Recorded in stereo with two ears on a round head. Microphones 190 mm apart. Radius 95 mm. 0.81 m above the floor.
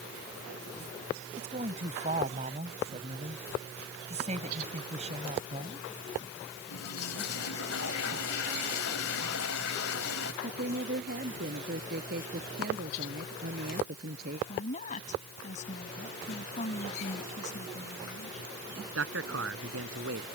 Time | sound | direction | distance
1.4 | a woman speaking | 35° right (ahead or behind) | ?
6.7 | a toilet flushing | 90° left | ?
10.4 | a woman speaking | 50° right (ahead or behind) | ?
14.5 | a woman speaking | 40° left (ahead or behind) | ?
18.9 | a man speaking | 75° right (ahead or behind) | ?